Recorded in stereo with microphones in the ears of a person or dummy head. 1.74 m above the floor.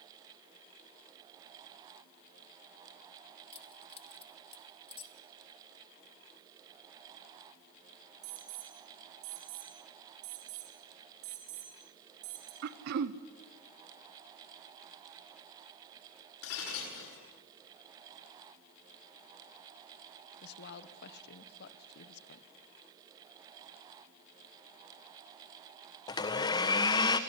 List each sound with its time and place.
3.5 s keys jangling: 35° left (ahead or behind), 1.8 m
8.2 s an alarm: 85° right, 9.5 m
12.6 s throat clearing: 60° right (ahead or behind), 0.9 m
16.4 s breaking glass: 70° left (ahead or behind), 8 m
20.4 s a woman speaking: 60° left (ahead or behind), 1.4 m
26.1 s a blender: 25° left (ahead or behind), 1.3 m